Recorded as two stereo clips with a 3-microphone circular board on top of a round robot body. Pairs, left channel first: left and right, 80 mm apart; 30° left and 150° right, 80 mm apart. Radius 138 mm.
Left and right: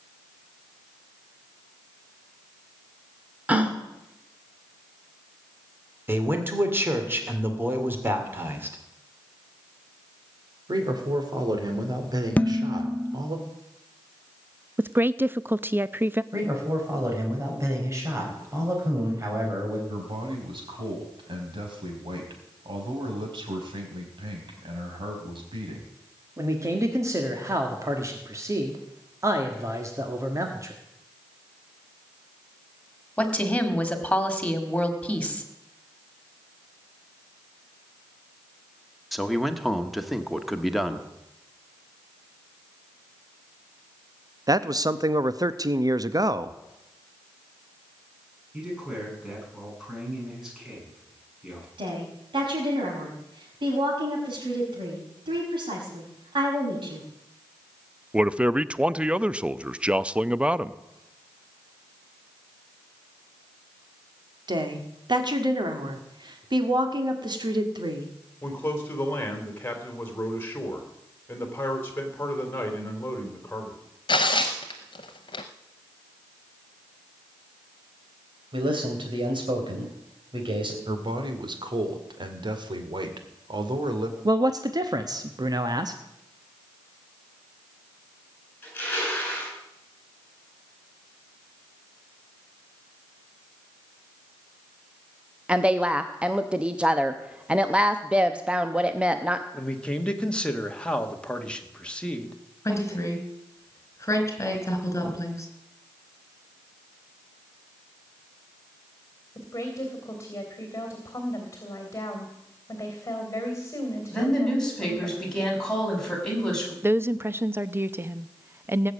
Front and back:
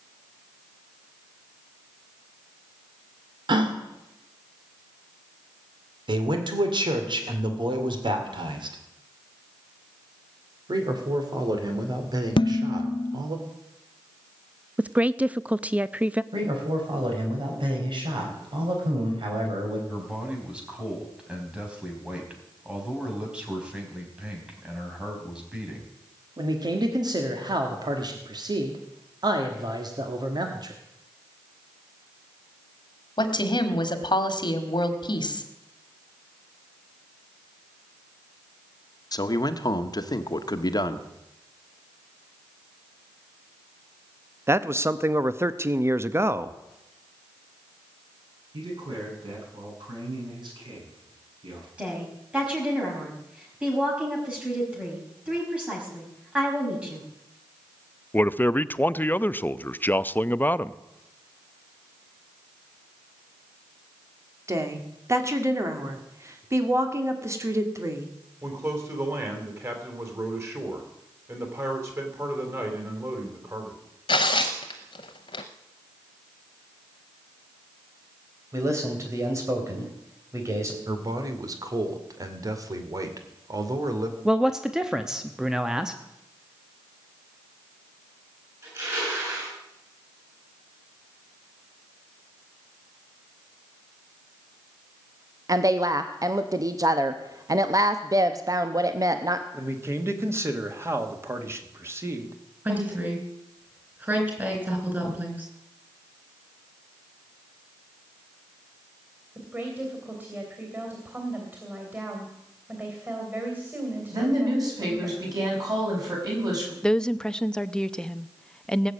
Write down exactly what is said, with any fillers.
They went to a church and the boy was baptized. Three or four followed him without paying a shot. All of With great difficulty I prevailed. Three or four followed him without paying a shot. All of whom, however, with her body was cold and deathly white, although her lips were faintly pink and her heart was beating. When we came to consider how the party should proceed, I advised the over mountain trip. What to him was a policy of world peace. So he went home to think what could be done. That was something over thirteen years ago. He declared that while praying in his cave, he offered Day, that's your dinner hour. Be walking up the street at three. Three precisely. I will meet you. What if there be twenty other soldiers jostling about him? Day, that's your dinner hour. Be walking up the street at three. When close to the land, the captain was rowed ashore, and the pirates spent part of the night in unloading the cargo. We listened to the unspoken. We gazed. Her body was cold and deathly white, although her lip... Well, what's the difference? Bruno asked. And they laughed and looked at each other, and at last Bibbs found what it meant not... When we came to consider how the party should proceed... twenty-three. French baked apple dumplings. With great difficulty I prevailed upon them to lie down, when they fell very soon into... Then the newspapers began calling for English... Those impressions are dear to him, and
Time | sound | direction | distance
3.5 | a gasp | 165° right | 2 m
6.1 | a man speaking | 150° right | 2.5 m
10.7 | a man speaking | 120° right | 3 m
12.4 | dishes clattering | 20° left | 0.7 m
14.8 | a woman speaking | 100° right | 0.5 m
16.3 | a man speaking | 145° right | 5 m
19.9 | a man speaking | 70° right | 4 m
26.4 | a man speaking | 135° right | 1.9 m
33.2 | a woman speaking | 15° left | 2 m
39.1 | a man speaking | straight ahead | 1.2 m
44.5 | a man speaking | 105° right | 0.7 m
48.5 | a man speaking | 175° right | 7.5 m
51.8 | a woman speaking | 75° right | 5.5 m
58.1 | a man speaking | 25° right | 0.6 m
64.5 | a woman speaking | 100° right | 2.5 m
68.4 | a man speaking | 155° left | 3.5 m
74.1 | tearing paper | 55° left | 0.5 m
78.5 | a man speaking | 100° right | 3.5 m
80.9 | a man speaking | 110° right | 2 m
84.2 | a man speaking | 70° right | 0.9 m
88.6 | crushing | 160° left | 8 m
95.5 | a woman speaking | 160° right | 0.9 m
99.5 | a man speaking | 165° left | 1.7 m
102.7 | a woman speaking | 145° left | 4 m
109.3 | a woman speaking | 145° left | 3 m
114.1 | a woman speaking | 170° left | 6 m
116.8 | a woman speaking | 45° right | 0.8 m